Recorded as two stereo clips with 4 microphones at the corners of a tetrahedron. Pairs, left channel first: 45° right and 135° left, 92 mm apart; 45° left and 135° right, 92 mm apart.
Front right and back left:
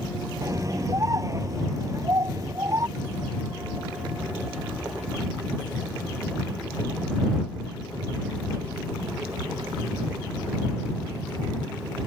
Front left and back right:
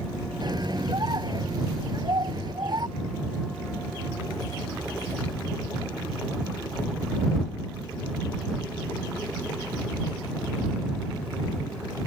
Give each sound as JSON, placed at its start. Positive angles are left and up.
{"t": 0.4, "sound": "a scream", "azimuth_deg": -170}